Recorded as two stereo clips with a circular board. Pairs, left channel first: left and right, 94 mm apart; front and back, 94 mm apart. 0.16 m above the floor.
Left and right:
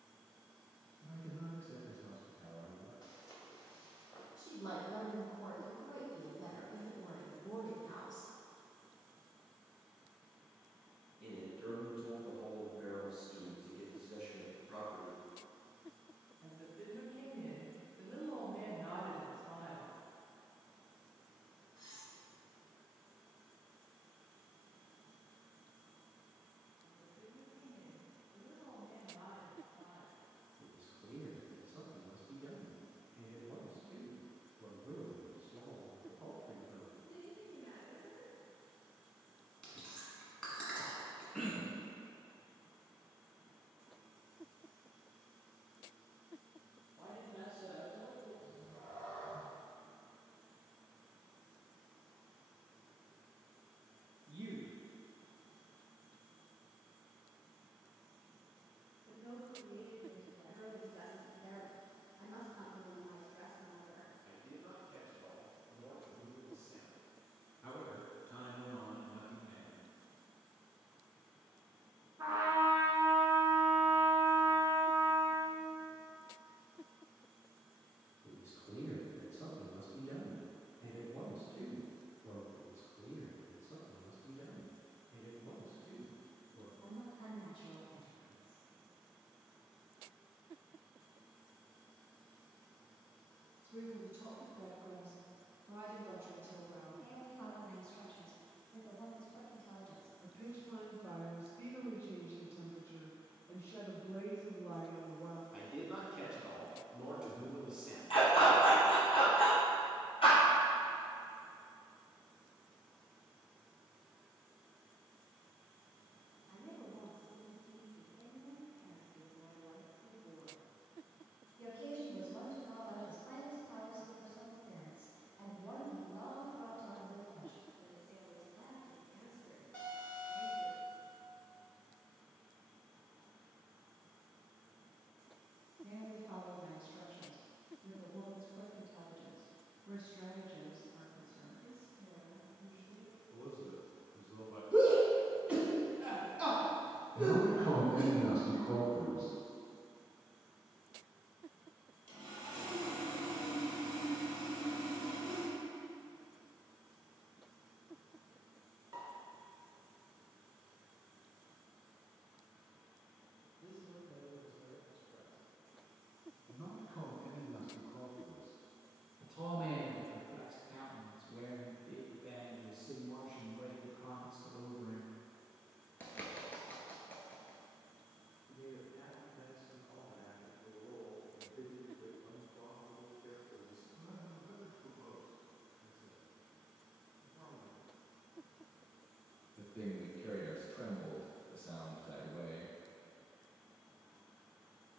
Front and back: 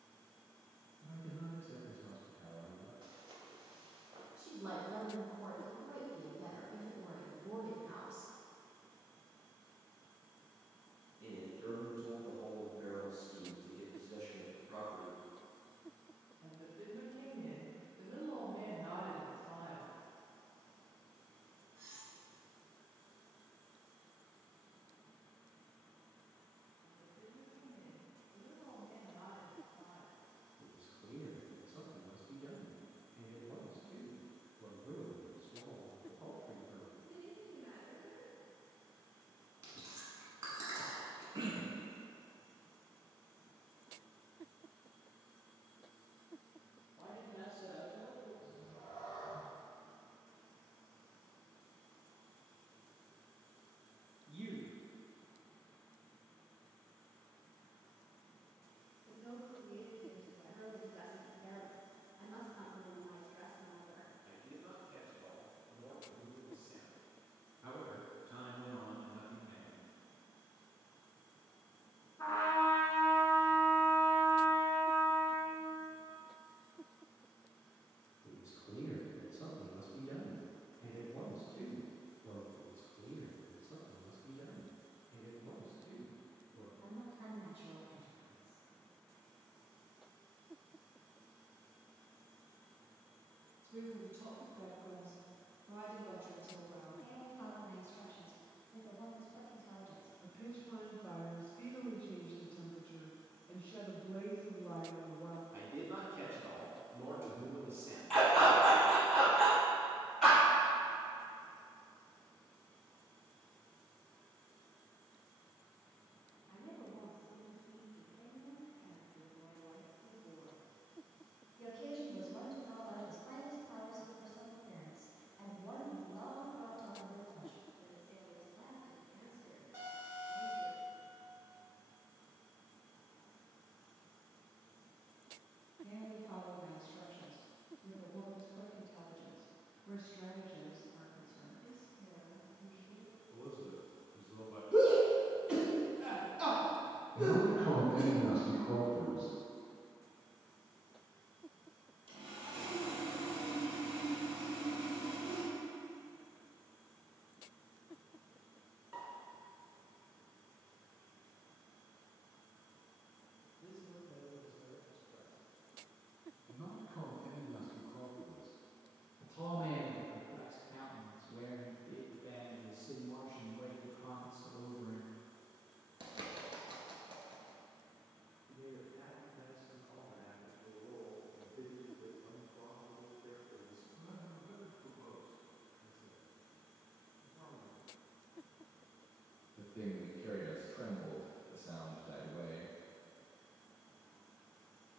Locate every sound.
1.0 s a man speaking: 10° right, 1.3 m; by 2.9 s 70° left, 2.0 m
3.0 s footsteps: 140° left, 1.1 m; by 4.3 s 155° left, 1.7 m
4.4 s a woman speaking: 110° left, 1.7 m
11.2 s a man speaking: 175° right, 1.8 m
16.4 s a woman speaking: 160° left, 1.8 m
21.8 s cutlery clinking: 125° left, 1.4 m
26.8 s a woman speaking: 50° right, 1.3 m
30.6 s a man speaking: 130° right, 1.1 m
37.0 s a woman speaking: 120° left, 1.5 m
39.6 s chewing: 165° left, 1.3 m
41.3 s throat clearing: 175° left, 0.8 m
47.0 s a man speaking: 20° right, 1.8 m
48.4 s a cat meowing: 20° left, 0.9 m
54.3 s a man speaking: 95° right, 1.0 m
59.1 s a woman speaking: 70° right, 1.4 m
60.5 s a woman speaking: 125° right, 1.6 m
64.2 s a man speaking: 120° right, 1.7 m
67.6 s a man speaking: 135° left, 1.2 m
72.2 s a trumpet: 45° right, 0.7 m
78.2 s a man speaking: 40° left, 1.7 m
82.5 s a man speaking: 55° left, 2.0 m
86.8 s a woman speaking: 110° left, 1.8 m
93.6 s a woman speaking: 135° right, 1.9 m
97.0 s a woman speaking: 25° left, 1.1 m
100.2 s a woman speaking: 60° left, 1.3 m
105.5 s a man speaking: 160° right, 1.2 m
108.1 s a dog barking: 85° left, 1.9 m
116.5 s a woman speaking: 25° left, 1.7 m
121.6 s a woman speaking: 80° left, 1.3 m
127.8 s a woman speaking: straight behind, 1.2 m
129.7 s an alarm: 155° left, 1.4 m
135.8 s a woman speaking: 55° right, 1.0 m
141.6 s a woman speaking: 70° right, 1.2 m
143.3 s a man speaking: 65° left, 1.1 m
144.7 s a shout: 130° right, 1.1 m
147.2 s a man speaking: 110° left, 1.5 m
152.1 s sawing: 160° left, 1.6 m
158.9 s a pop: 125° right, 1.4 m
163.6 s a man speaking: 80° left, 2.0 m
166.5 s a man speaking: 75° left, 1.1 m
169.2 s a man speaking: 5° right, 1.4 m
176.0 s a bird: 160° left, 0.7 m
178.5 s a man speaking: 145° left, 1.9 m
183.9 s a man speaking: 95° right, 1.0 m
189.6 s a man speaking: 35° left, 1.3 m